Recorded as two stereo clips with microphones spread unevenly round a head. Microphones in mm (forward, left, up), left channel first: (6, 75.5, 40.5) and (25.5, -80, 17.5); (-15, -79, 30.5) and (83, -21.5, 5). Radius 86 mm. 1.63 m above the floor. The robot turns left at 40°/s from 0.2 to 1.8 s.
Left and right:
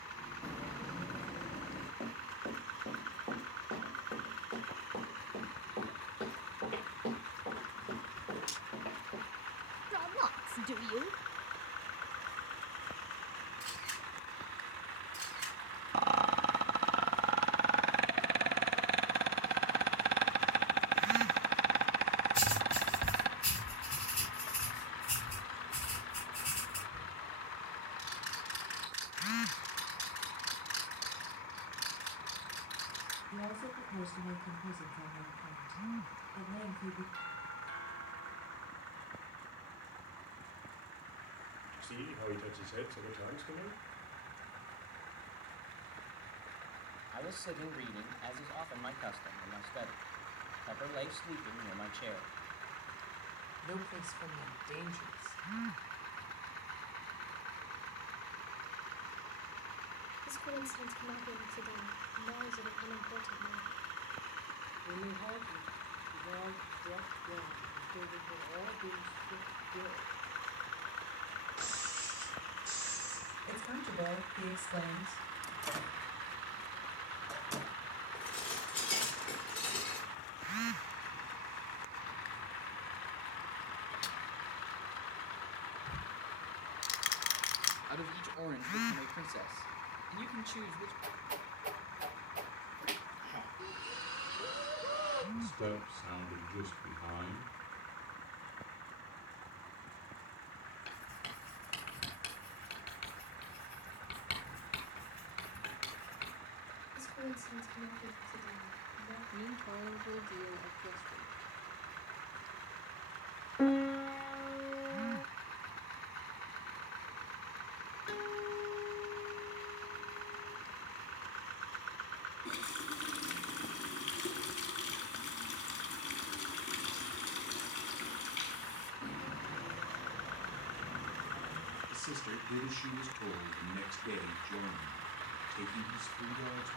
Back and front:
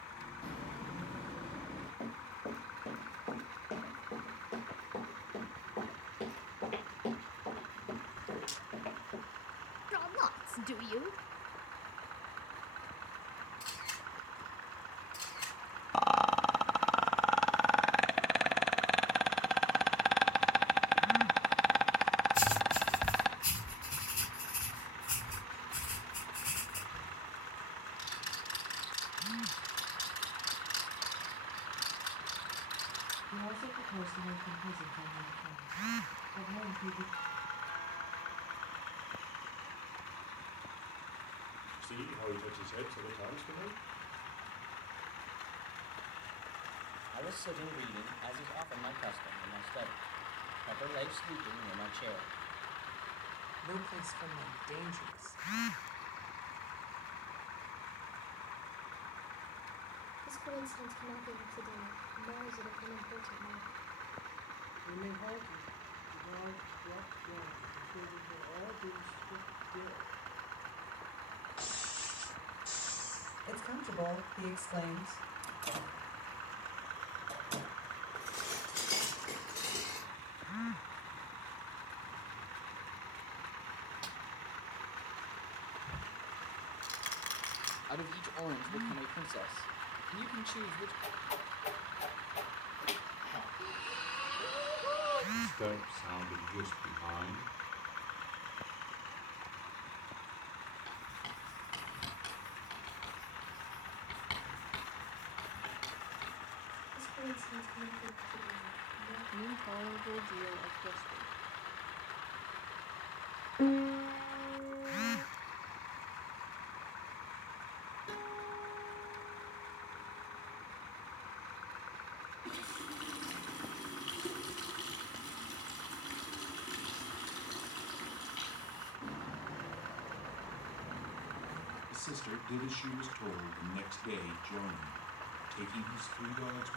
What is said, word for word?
Do you? He also proposed to work in prisons on that account, but knowing he would... See how he touched his head several times tonight? I was sitting reading, as is often my custom, in my study. Pepper lay sleeping near my chair. No place for men, dangerous. This coincidence cannot be accidental, nor is it of unimportant moment. We may hardly divide death down until we have all been stripped dead. It's comfortable, he exclaims. Out of each orange will come a princess, and you can choose which... Steps sounded just behind. Coincidence connected to the intolerable deal of guesswork. The sister did as she was told, and next day joined him, taking his three dogs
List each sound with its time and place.
0.4 s footsteps: 160° right, 2.5 m; by 1.9 s 145° left, 3.5 m
2.0 s running footsteps: 150° right, 4.5 m; by 9.2 s 140° right, 8.5 m
8.2 s a whoosh: 165° left, 6 m
9.9 s a woman speaking: 140° right, 0.6 m
13.6 s a camera shutter: 110° right, 8 m
15.9 s a rattle: 60° right, 0.9 m
22.3 s writing: straight behind, 8 m
26.9 s ticking: 110° right, 8.5 m
33.3 s a woman speaking: 150° left, 6 m
37.1 s a doorbell: 110° right, 7 m
41.6 s a man speaking: 130° right, 3 m
47.1 s a man speaking: 20° right, 1.6 m
53.6 s a woman speaking: 40° right, 2.0 m
60.3 s a woman speaking: 150° left, 1.2 m
64.8 s a woman speaking: 145° right, 1.9 m
71.6 s breaking glass: 115° right, 5.5 m
73.5 s a woman speaking: 105° right, 7 m
75.4 s a microwave: 10° right, 1.6 m
78.1 s dishes clattering: 175° left, 3.5 m
84.0 s a snare drum: 95° left, 0.8 m
85.9 s ticking: 130° left, 1.0 m
87.9 s a man speaking: 100° right, 1.5 m
91.0 s a whoosh: 130° right, 0.9 m
93.6 s a splash: 75° right, 3 m
95.3 s a man speaking: 70° right, 3 m
100.9 s writing: 150° left, 3.5 m
107.0 s a woman speaking: 170° left, 4.5 m
109.3 s a woman speaking: 35° right, 0.9 m
113.6 s a piano: 175° right, 0.6 m
118.1 s a guitar: 150° left, 4.5 m
122.5 s a running tap: 145° left, 2.5 m
129.0 s footsteps: 150° left, 3.5 m; by 131.8 s 175° left, 6 m
131.9 s a man speaking: 115° right, 5 m